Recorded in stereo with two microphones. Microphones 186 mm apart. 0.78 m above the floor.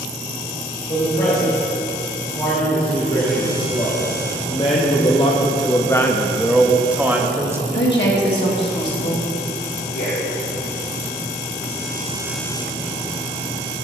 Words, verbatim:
For the present, hard considerations as well. Men were reluctant to abandon their old time principles. Don't change as soft as possible.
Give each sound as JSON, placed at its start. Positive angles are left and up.
{"t": 0.9, "sound": "a man speaking", "side_deg": 30, "distance_m": 3.0}
{"t": 7.7, "sound": "a woman speaking", "side_deg": 65, "distance_m": 1.4}
{"t": 9.9, "sound": "a man speaking", "side_deg": 75, "distance_m": 2.5}